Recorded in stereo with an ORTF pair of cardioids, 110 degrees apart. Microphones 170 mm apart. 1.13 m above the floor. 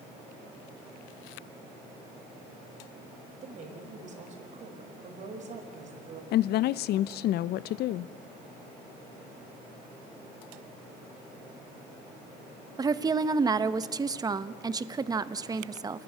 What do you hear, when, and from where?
3.4 s a woman speaking: 45° right, 5 m
6.3 s a woman speaking: 70° left, 0.5 m
12.8 s a woman speaking: 20° right, 0.9 m